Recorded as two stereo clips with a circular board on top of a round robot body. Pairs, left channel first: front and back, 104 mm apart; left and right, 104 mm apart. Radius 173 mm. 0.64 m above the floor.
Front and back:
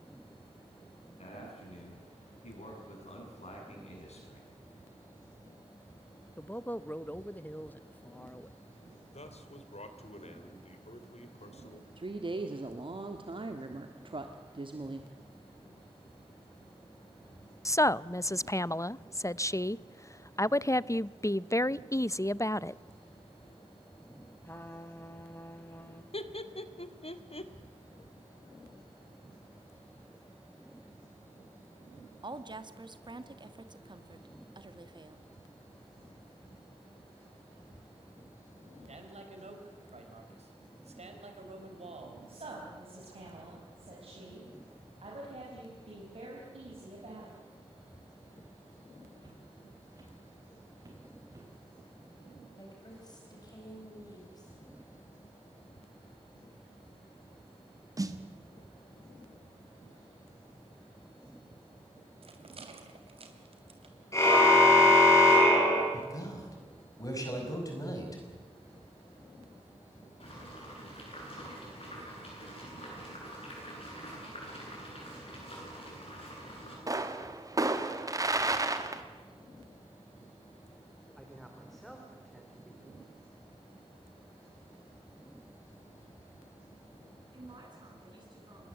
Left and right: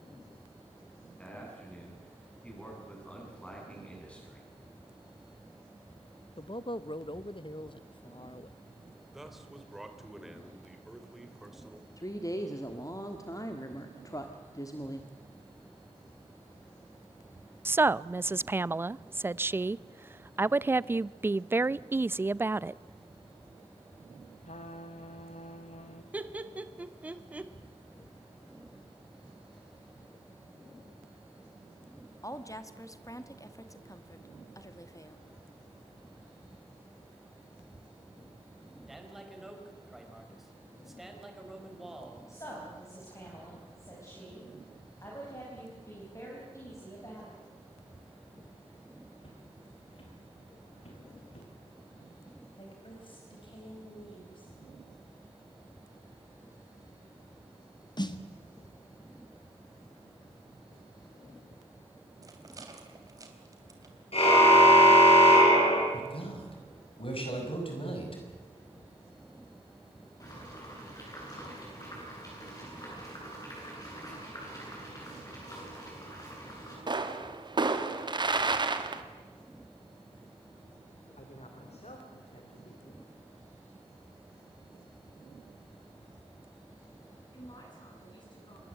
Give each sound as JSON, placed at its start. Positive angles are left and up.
{"t": 1.2, "sound": "a man speaking", "azimuth_deg": 10, "distance_m": 8.0}
{"t": 6.4, "sound": "a man speaking", "azimuth_deg": 70, "distance_m": 0.9}
{"t": 9.1, "sound": "a man speaking", "azimuth_deg": -5, "distance_m": 3.0}
{"t": 12.0, "sound": "a woman speaking", "azimuth_deg": 145, "distance_m": 1.6}
{"t": 17.6, "sound": "a woman speaking", "azimuth_deg": -35, "distance_m": 0.6}
{"t": 24.4, "sound": "a trumpet", "azimuth_deg": 70, "distance_m": 0.7}
{"t": 26.1, "sound": "laughter", "azimuth_deg": -15, "distance_m": 1.9}
{"t": 32.2, "sound": "a woman speaking", "azimuth_deg": 145, "distance_m": 1.8}
{"t": 38.9, "sound": "a man speaking", "azimuth_deg": 180, "distance_m": 5.0}
{"t": 42.3, "sound": "a woman speaking", "azimuth_deg": 150, "distance_m": 5.0}
{"t": 49.2, "sound": "footsteps", "azimuth_deg": 130, "distance_m": 6.0}
{"t": 52.6, "sound": "a woman speaking", "azimuth_deg": 55, "distance_m": 5.0}
{"t": 58.0, "sound": "a snare drum", "azimuth_deg": 130, "distance_m": 1.8}
{"t": 62.2, "sound": "a rattle", "azimuth_deg": -150, "distance_m": 3.0}
{"t": 64.1, "sound": "a car horn", "azimuth_deg": 65, "distance_m": 9.5}
{"t": 65.9, "sound": "a man speaking", "azimuth_deg": 60, "distance_m": 6.0}
{"t": 70.2, "sound": "boiling", "azimuth_deg": 35, "distance_m": 10.0}
{"t": 76.9, "sound": "a pop", "azimuth_deg": -125, "distance_m": 2.0}
{"t": 81.2, "sound": "a man speaking", "azimuth_deg": 90, "distance_m": 3.0}
{"t": 87.3, "sound": "a man speaking", "azimuth_deg": 135, "distance_m": 9.5}